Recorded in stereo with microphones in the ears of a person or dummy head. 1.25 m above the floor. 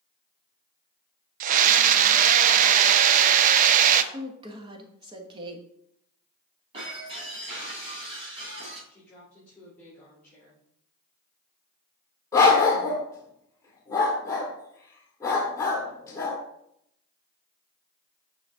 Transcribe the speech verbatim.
Oh, God, said Kate. She dropped into a big armchair.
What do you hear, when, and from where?
1.4 s a scream: 45° right (ahead or behind), 0.6 m
4.1 s a woman speaking: 20° right (ahead or behind), 1.3 m
6.7 s breaking glass: 30° right (ahead or behind), 4 m
8.9 s a woman speaking: 10° left (ahead or behind), 3 m
12.3 s a dog barking: 20° left (ahead or behind), 1.6 m